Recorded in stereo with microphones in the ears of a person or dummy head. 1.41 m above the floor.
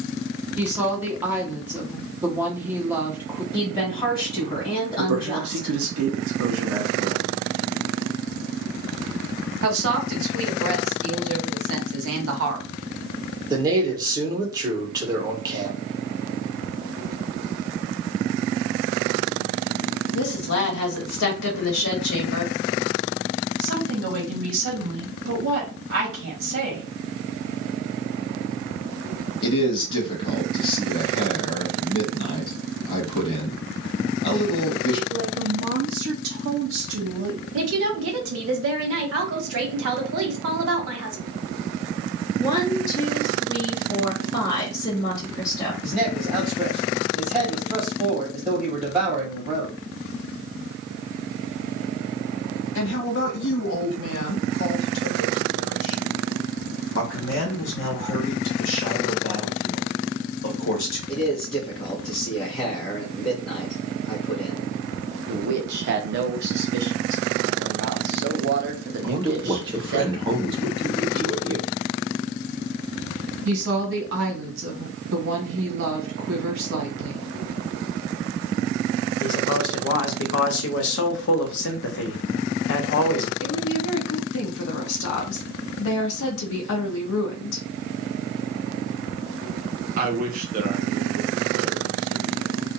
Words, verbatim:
He saw the eyelids of the one he loved. He'd been harsh to her and unjust. Perhaps he could escape exposure that way. How soft and sweet a breath steals over the senses and the heart. The natives soon withdrew to their own camp. Missus Ladd hasn't stepped up in the shed chamber. Something awakened me suddenly, but what? I can't say. It is difficult to see a hair at midnight, I put in. A little fish. Like a monster toadstool. If you don't give it to me this very night, I'll go straight and tell the police all about my husband. One, two, three, four, five, said Monte Cristo. His neck was outstretched. His head was thrust forward as though he were devouring the road. And how about you, old man? Called Turbo to perish. Our command was now hurried to the Shiloh battlefield. Of course, it is difficult to see a hair at midnight, I put in. The witch had no suspicions, and her mouth so watered for the new dish. I wonder what your friend Holmes would do if he were here. He saw the eyelids of the one he loved quiver slightly. He supposed it was because she was so full of sympathy. Had always... It would be a very good thing for the Rostovs. They are said to be utterly ruined. I wish that I knew what was there, said the other.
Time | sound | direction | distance
0.6 | a woman speaking | 10° right (ahead or behind) | 0.8 m
3.5 | a woman speaking | 20° left (ahead or behind) | 1.0 m
5.0 | a man speaking | 80° right | 0.6 m
9.6 | a woman speaking | 80° right | 0.9 m
13.5 | a man speaking | 20° right (ahead or behind) | 1.0 m
20.1 | a woman speaking | 70° left (ahead or behind) | 1.0 m
23.6 | a woman speaking | 70° right (ahead or behind) | 1.0 m
29.4 | a man speaking | 25° left (ahead or behind) | 1.1 m
35.1 | a woman speaking | 70° right (ahead or behind) | 0.6 m
37.5 | a woman speaking | 80° right | 1.1 m
42.4 | a woman speaking | 20° left (ahead or behind) | 0.6 m
45.8 | a man speaking | 10° right (ahead or behind) | 1.1 m
52.8 | a woman speaking | 70° left (ahead or behind) | 1.3 m
57.0 | a man speaking | 60° left (ahead or behind) | 0.8 m
61.1 | a man speaking | 30° left (ahead or behind) | 0.9 m
65.3 | a man speaking | 60° right (ahead or behind) | 0.6 m
69.0 | a man speaking | 20° right (ahead or behind) | 1.1 m
73.5 | a woman speaking | 75° right (ahead or behind) | 1.2 m
79.2 | a man speaking | 60° left (ahead or behind) | 0.6 m
83.4 | a woman speaking | 70° left (ahead or behind) | 0.6 m
90.0 | a man speaking | 45° right (ahead or behind) | 0.9 m